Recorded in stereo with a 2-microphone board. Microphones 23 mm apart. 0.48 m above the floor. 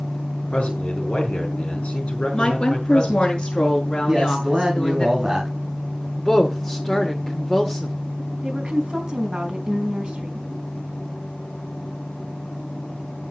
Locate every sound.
0.5 s a man speaking: 70° left (ahead or behind), 7.5 m
2.3 s a woman speaking: 55° left (ahead or behind), 6.5 m
4.1 s a man speaking: 30° right (ahead or behind), 3.5 m
6.2 s a woman speaking: 25° left (ahead or behind), 1.8 m
8.4 s a woman speaking: 40° right (ahead or behind), 4.5 m